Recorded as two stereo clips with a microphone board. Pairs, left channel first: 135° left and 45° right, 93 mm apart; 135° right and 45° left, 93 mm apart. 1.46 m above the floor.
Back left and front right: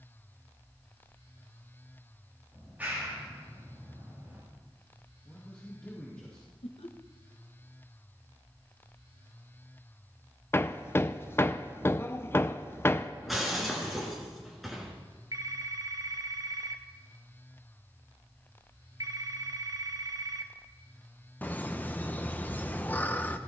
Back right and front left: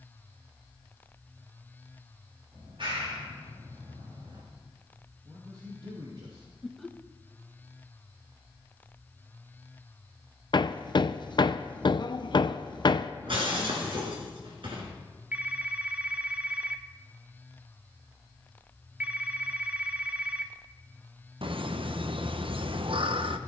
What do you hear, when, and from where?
2.5 s a clap: 25° left, 8 m
5.2 s a man speaking: 55° left, 2.5 m
6.6 s laughter: 140° left, 1.5 m
10.5 s hammering: 160° right, 0.5 m
13.2 s breaking glass: 45° left, 3.5 m
15.3 s a phone ringing: 25° right, 1.1 m
21.4 s laughter: 65° left, 1.0 m